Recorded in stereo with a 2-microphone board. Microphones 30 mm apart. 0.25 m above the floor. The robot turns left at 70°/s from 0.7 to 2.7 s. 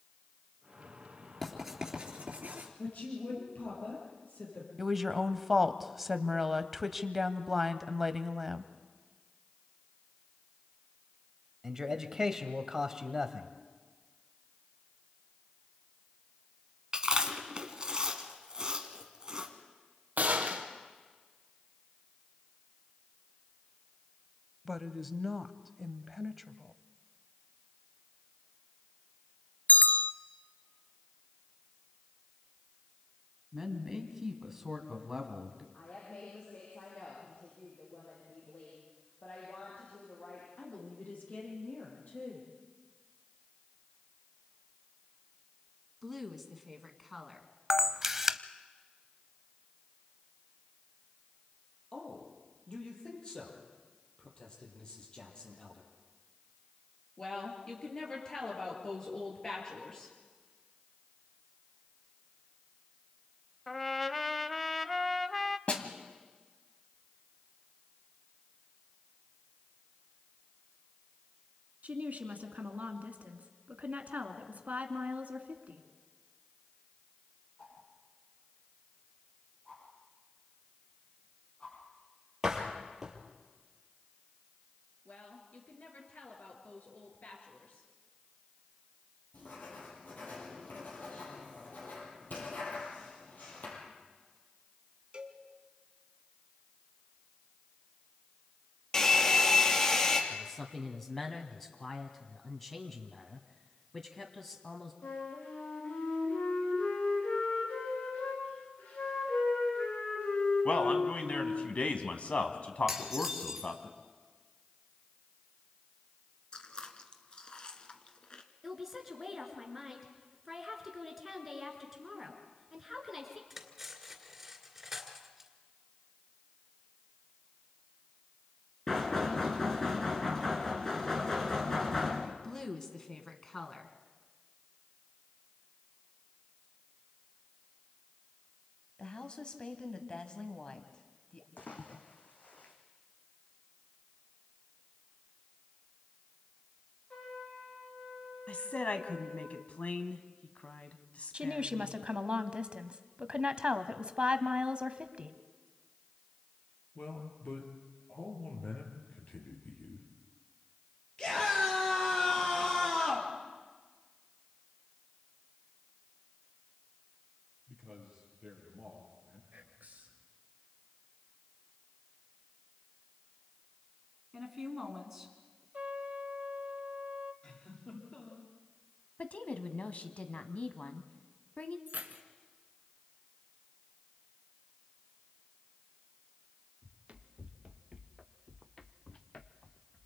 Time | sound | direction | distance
1.4 | writing | 10° left (ahead or behind) | 3.5 m
2.8 | a woman speaking | 80° left | 7 m
4.8 | a woman speaking | 5° right (ahead or behind) | 1.0 m
11.6 | a man speaking | 20° right (ahead or behind) | 1.4 m
16.9 | chewing | 30° right (ahead or behind) | 2 m
20.2 | a gunshot | 65° right (ahead or behind) | 2.5 m
24.6 | a woman speaking | centre (ahead or behind) | 1.0 m
29.7 | a bell | 65° left (ahead or behind) | 0.6 m
33.5 | a man speaking | 15° right (ahead or behind) | 2.5 m
35.7 | a woman speaking | 75° left (ahead or behind) | 7.5 m
40.6 | a woman speaking | 75° left (ahead or behind) | 9.5 m
46.0 | a woman speaking | 5° left (ahead or behind) | 2 m
47.7 | a camera shutter | 15° right (ahead or behind) | 0.8 m
51.9 | a man speaking | 30° left (ahead or behind) | 6 m
57.2 | a woman speaking | 20° left (ahead or behind) | 6 m
63.7 | a trumpet | 5° left (ahead or behind) | 0.6 m
65.7 | a snare drum | 45° left (ahead or behind) | 2 m
71.8 | a woman speaking | 65° right (ahead or behind) | 2.5 m
77.6 | a whoosh | 25° left (ahead or behind) | 10 m
82.4 | a door slam | 15° right (ahead or behind) | 4.5 m
85.0 | a woman speaking | 65° left (ahead or behind) | 5 m
89.3 | writing | 70° left (ahead or behind) | 8.5 m
95.1 | a cowbell | 35° right (ahead or behind) | 2 m
98.9 | a hair dryer | 25° left (ahead or behind) | 3 m
100.3 | a man speaking | 15° left (ahead or behind) | 1.4 m
105.0 | a flute | 85° left | 8.5 m
110.7 | a man speaking | 50° left (ahead or behind) | 2 m
112.9 | dishes clattering | 10° right (ahead or behind) | 3.5 m
116.5 | chewing | 35° left (ahead or behind) | 1.5 m
118.6 | a woman speaking | 10° right (ahead or behind) | 3.5 m
123.5 | cutlery clinking | 5° right (ahead or behind) | 2.5 m
128.9 | knocking | 15° left (ahead or behind) | 3.5 m
132.4 | a woman speaking | 20° left (ahead or behind) | 2.5 m
139.0 | a woman speaking | 35° left (ahead or behind) | 1.7 m
141.6 | a splash | 65° left (ahead or behind) | 2.5 m
147.1 | a trumpet | 35° left (ahead or behind) | 7.5 m
148.5 | a woman speaking | 50° left (ahead or behind) | 1.5 m
151.3 | a woman speaking | 40° right (ahead or behind) | 1.2 m
156.9 | a man speaking | 75° left (ahead or behind) | 5 m
161.2 | a scream | 25° left (ahead or behind) | 5 m
167.7 | a man speaking | 20° right (ahead or behind) | 6.5 m
169.5 | whispering | 70° right (ahead or behind) | 4 m
174.3 | a woman speaking | 10° right (ahead or behind) | 3 m
175.7 | a trumpet | 50° right (ahead or behind) | 1.5 m
177.4 | a giggle | 50° left (ahead or behind) | 7.5 m
179.2 | a woman speaking | 50° left (ahead or behind) | 1.4 m
181.9 | keys jangling | 70° right (ahead or behind) | 1.9 m
186.8 | running footsteps | 45° right (ahead or behind) | 3 m